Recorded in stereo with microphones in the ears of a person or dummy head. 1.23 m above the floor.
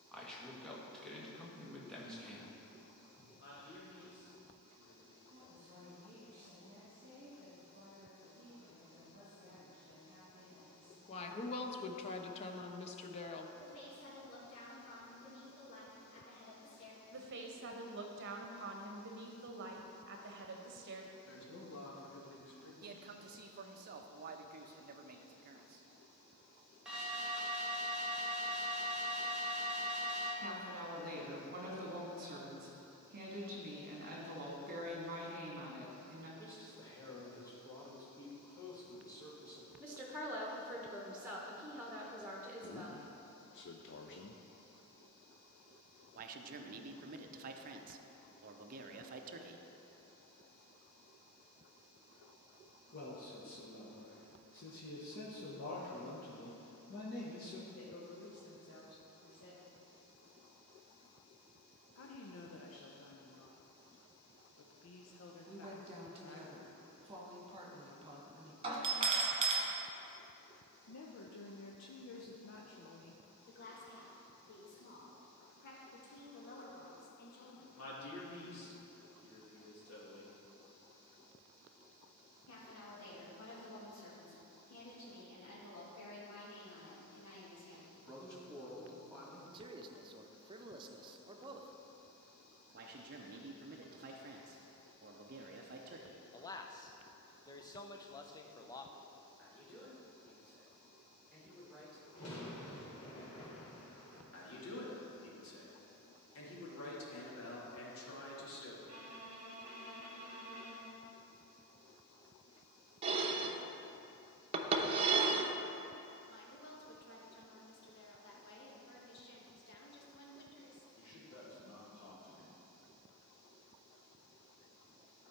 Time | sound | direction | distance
0.1 | a man speaking | 5° left (ahead or behind) | 1.7 m
3.4 | a man speaking | 60° left (ahead or behind) | 1.8 m
5.3 | a woman speaking | 40° right (ahead or behind) | 2 m
11.1 | a woman speaking | 35° left (ahead or behind) | 0.8 m
13.6 | a woman speaking | 55° left (ahead or behind) | 3 m
17.1 | a woman speaking | 60° right (ahead or behind) | 1.0 m
21.2 | a man speaking | 70° left (ahead or behind) | 2 m
22.8 | a man speaking | 50° right (ahead or behind) | 0.7 m
26.9 | an alarm | centre (ahead or behind) | 1.7 m
30.4 | a woman speaking | 50° right (ahead or behind) | 1.6 m
36.4 | a man speaking | 20° left (ahead or behind) | 1.6 m
39.8 | a woman speaking | 10° right (ahead or behind) | 0.9 m
42.6 | a man speaking | 55° left (ahead or behind) | 0.5 m
46.1 | a man speaking | 45° right (ahead or behind) | 0.5 m
52.9 | a man speaking | 50° left (ahead or behind) | 1.4 m
57.7 | a woman speaking | 80° left | 1.4 m
62.0 | a woman speaking | 75° left (ahead or behind) | 0.8 m
65.5 | a woman speaking | 15° right (ahead or behind) | 1.3 m
68.6 | a doorbell | 20° right (ahead or behind) | 1.4 m
70.9 | a woman speaking | 80° left | 0.7 m
73.5 | a woman speaking | 55° left (ahead or behind) | 1.5 m
77.8 | a man speaking | 75° left (ahead or behind) | 2 m
82.5 | a woman speaking | 75° left (ahead or behind) | 2 m
87.9 | a man speaking | 5° left (ahead or behind) | 2 m
89.5 | a man speaking | 25° right (ahead or behind) | 0.6 m
92.7 | a man speaking | 40° right (ahead or behind) | 0.5 m
96.3 | a man speaking | 20° left (ahead or behind) | 0.7 m
99.4 | a man speaking | 5° left (ahead or behind) | 1.4 m
102.2 | a crack | 85° left | 2.5 m
104.3 | a man speaking | 75° left (ahead or behind) | 2 m
108.8 | a violin | 35° right (ahead or behind) | 2 m
113.0 | dishes clattering | 30° right (ahead or behind) | 0.6 m
116.3 | a woman speaking | 60° left (ahead or behind) | 1.8 m
121.0 | a man speaking | 80° left | 2.5 m